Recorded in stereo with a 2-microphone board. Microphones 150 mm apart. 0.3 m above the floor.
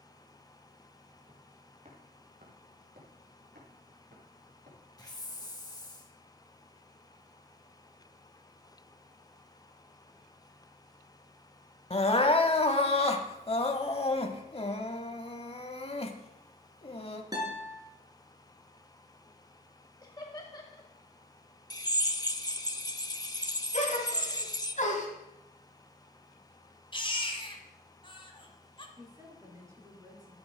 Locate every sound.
1.1 s footsteps: 25° right (ahead or behind), 3 m; by 4.9 s 85° right, 5.5 m
5.0 s a hiss: 25° left (ahead or behind), 1.7 m
11.9 s crying: 40° left (ahead or behind), 0.8 m
17.3 s a guitar: 25° right (ahead or behind), 3 m
20.0 s laughter: 25° left (ahead or behind), 1.0 m
21.7 s a drill: 25° left (ahead or behind), 0.6 m
23.7 s a gasp: 55° left (ahead or behind), 1.8 m
26.9 s a baby crying: 35° left (ahead or behind), 1.2 m
29.0 s a woman speaking: 25° right (ahead or behind), 3.5 m